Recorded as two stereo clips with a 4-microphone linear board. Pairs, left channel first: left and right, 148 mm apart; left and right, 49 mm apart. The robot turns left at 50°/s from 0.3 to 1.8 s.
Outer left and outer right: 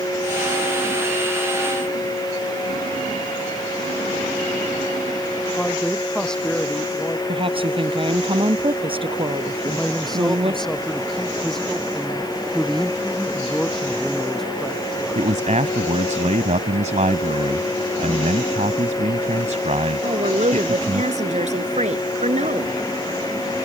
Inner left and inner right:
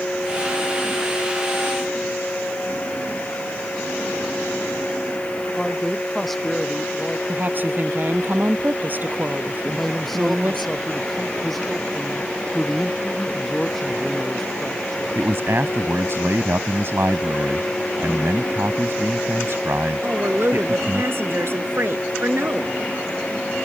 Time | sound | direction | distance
5.6 | a woman speaking | 5° left (ahead or behind) | ?
7.3 | a woman speaking | 35° right (ahead or behind) | ?
9.7 | a man speaking | centre (ahead or behind) | ?
15.2 | a man speaking | 55° right (ahead or behind) | ?
20.0 | a woman speaking | 50° right (ahead or behind) | ?